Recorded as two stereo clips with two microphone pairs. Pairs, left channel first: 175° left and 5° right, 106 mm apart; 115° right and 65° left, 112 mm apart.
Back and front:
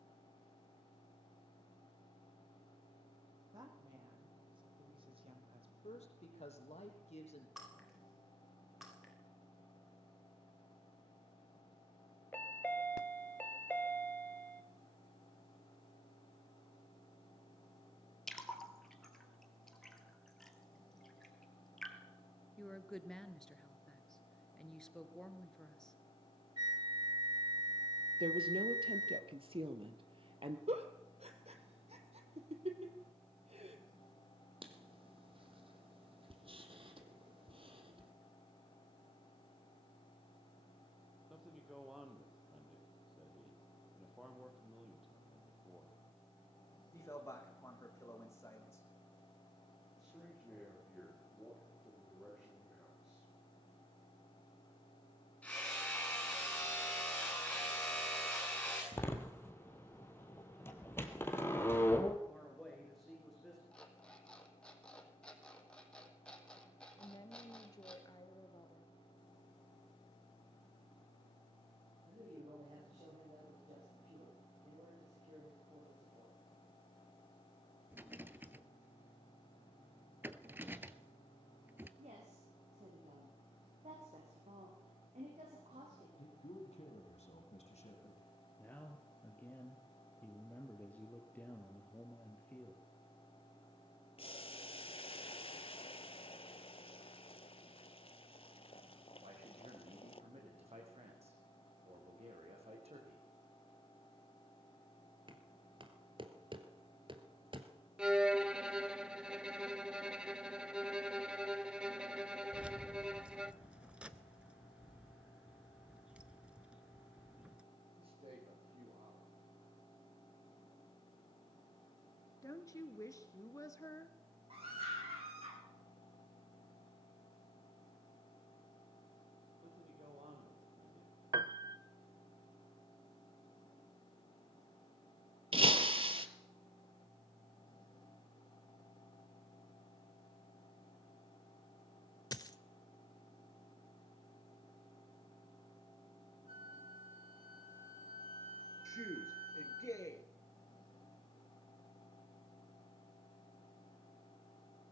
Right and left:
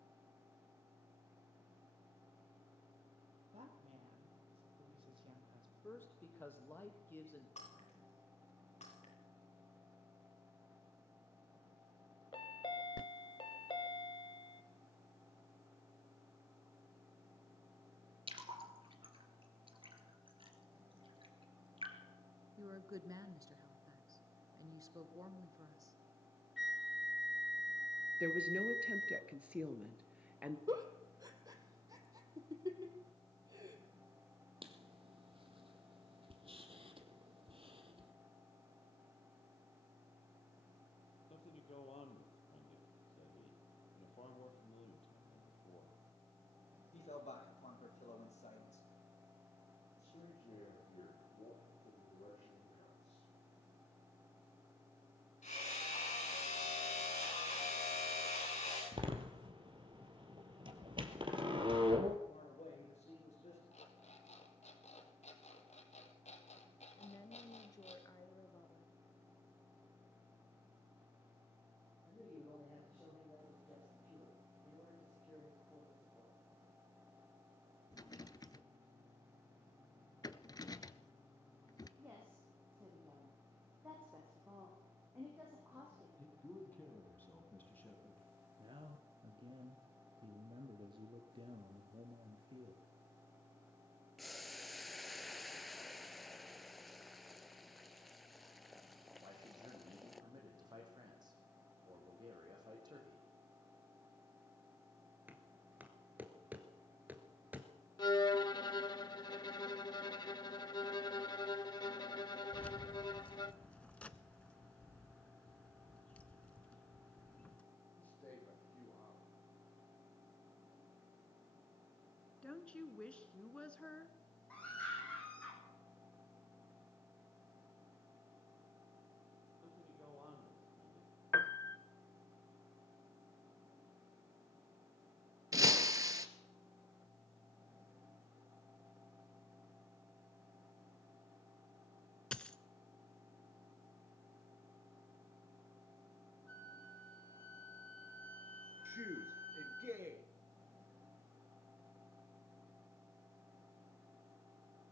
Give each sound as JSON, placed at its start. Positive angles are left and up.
{"t": 3.5, "sound": "a woman speaking", "azimuth_deg": 45, "distance_m": 4.5}
{"t": 5.8, "sound": "a man speaking", "azimuth_deg": 175, "distance_m": 3.5}
{"t": 7.6, "sound": "breaking glass", "azimuth_deg": -95, "distance_m": 7.0}
{"t": 12.3, "sound": "a chime", "azimuth_deg": -115, "distance_m": 1.3}
{"t": 18.3, "sound": "a splash", "azimuth_deg": 85, "distance_m": 2.5}
{"t": 22.6, "sound": "a woman speaking", "azimuth_deg": 90, "distance_m": 1.2}
{"t": 26.6, "sound": "a flute", "azimuth_deg": -20, "distance_m": 0.8}
{"t": 28.2, "sound": "a woman speaking", "azimuth_deg": -10, "distance_m": 1.7}
{"t": 30.7, "sound": "a giggle", "azimuth_deg": 10, "distance_m": 1.9}
{"t": 34.6, "sound": "writing", "azimuth_deg": 30, "distance_m": 2.0}
{"t": 41.3, "sound": "a man speaking", "azimuth_deg": -90, "distance_m": 3.5}
{"t": 46.9, "sound": "a man speaking", "azimuth_deg": -120, "distance_m": 5.0}
{"t": 49.9, "sound": "a man speaking", "azimuth_deg": -95, "distance_m": 8.5}
{"t": 55.4, "sound": "hammering", "azimuth_deg": -110, "distance_m": 8.5}
{"t": 58.9, "sound": "a door slam", "azimuth_deg": 105, "distance_m": 2.5}
{"t": 62.3, "sound": "a man speaking", "azimuth_deg": -100, "distance_m": 6.0}
{"t": 63.7, "sound": "an alarm clock", "azimuth_deg": -105, "distance_m": 3.0}
{"t": 67.0, "sound": "a woman speaking", "azimuth_deg": -155, "distance_m": 2.0}
{"t": 72.0, "sound": "a man speaking", "azimuth_deg": -40, "distance_m": 10.0}
{"t": 77.9, "sound": "a rattle", "azimuth_deg": -70, "distance_m": 1.0}
{"t": 82.0, "sound": "a woman speaking", "azimuth_deg": -5, "distance_m": 6.5}
{"t": 86.2, "sound": "a man speaking", "azimuth_deg": 170, "distance_m": 4.5}
{"t": 88.6, "sound": "a man speaking", "azimuth_deg": 100, "distance_m": 1.7}
{"t": 94.2, "sound": "boiling", "azimuth_deg": 155, "distance_m": 0.7}
{"t": 99.2, "sound": "a man speaking", "azimuth_deg": 15, "distance_m": 6.0}
{"t": 105.3, "sound": "knocking", "azimuth_deg": -5, "distance_m": 1.8}
{"t": 108.0, "sound": "a violin", "azimuth_deg": -80, "distance_m": 0.5}
{"t": 112.5, "sound": "keys jangling", "azimuth_deg": -60, "distance_m": 0.8}
{"t": 118.0, "sound": "a man speaking", "azimuth_deg": -40, "distance_m": 6.5}
{"t": 122.4, "sound": "a woman speaking", "azimuth_deg": 180, "distance_m": 1.5}
{"t": 124.5, "sound": "a scream", "azimuth_deg": -35, "distance_m": 8.0}
{"t": 129.6, "sound": "a man speaking", "azimuth_deg": -10, "distance_m": 5.5}
{"t": 131.3, "sound": "a piano", "azimuth_deg": -50, "distance_m": 0.5}
{"t": 135.5, "sound": "breaking glass", "azimuth_deg": 10, "distance_m": 1.3}
{"t": 142.3, "sound": "a dropped coin", "azimuth_deg": 175, "distance_m": 0.6}
{"t": 146.5, "sound": "a flute", "azimuth_deg": -35, "distance_m": 3.5}
{"t": 148.8, "sound": "a man speaking", "azimuth_deg": 125, "distance_m": 1.4}